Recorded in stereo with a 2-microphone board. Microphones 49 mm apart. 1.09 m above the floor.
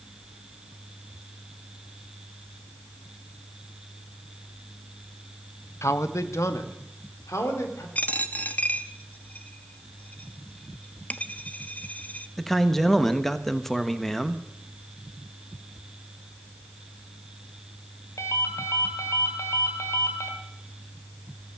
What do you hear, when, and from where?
5.8 s a man speaking: 70° left (ahead or behind), 0.8 m; by 7.8 s 85° left, 3.5 m
8.0 s a dropped coin: 35° left (ahead or behind), 0.8 m
12.4 s a man speaking: 5° left (ahead or behind), 1.1 m
18.2 s a ringtone: 80° left, 2 m